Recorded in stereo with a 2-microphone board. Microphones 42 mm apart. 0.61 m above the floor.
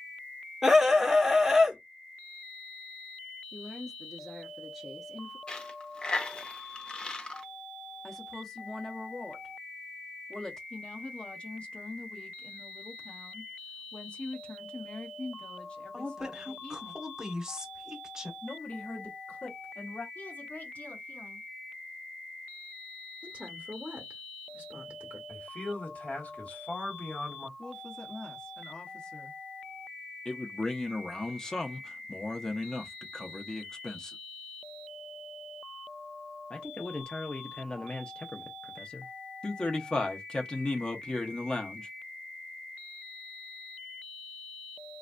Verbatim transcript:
He learns the desire for the chase in... I suppose you want a reward. Will it? He now had lodgings during the week in the little town, whence he returned to Merry Green Village every oh, Saturday evening. Oh, but how evening. coldly you speak, Jim. Nobody heard the click and rap. He has a great deal of feeling. The time for what? Responded the girl. I feel the task is far beyond my... Wolf was at last an officer. It would bring in a round sum, more than enough to cover the expenses. I think that would entirely depend on the man's temperament, Professor. two thirty-five, Captain Nemo appeared in the lounge.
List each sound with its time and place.
0.6 s a scream: 5° right (ahead or behind), 1.1 m
3.5 s a woman speaking: centre (ahead or behind), 0.7 m
5.5 s a dropped coin: 25° left (ahead or behind), 0.5 m
8.0 s a woman speaking: 5° left (ahead or behind), 1.0 m
10.7 s a woman speaking: 30° left (ahead or behind), 0.9 m
15.9 s a woman speaking: 15° right (ahead or behind), 1.2 m
18.4 s a woman speaking: 40° left (ahead or behind), 1.4 m
20.1 s a woman speaking: 45° left (ahead or behind), 1.9 m
23.2 s a woman speaking: 30° right (ahead or behind), 0.9 m
25.3 s a man speaking: 40° left (ahead or behind), 1.6 m
27.6 s a woman speaking: 25° left (ahead or behind), 1.4 m
30.2 s a man speaking: 15° left (ahead or behind), 0.6 m
36.5 s a man speaking: 25° left (ahead or behind), 0.6 m
39.4 s a man speaking: 20° left (ahead or behind), 0.7 m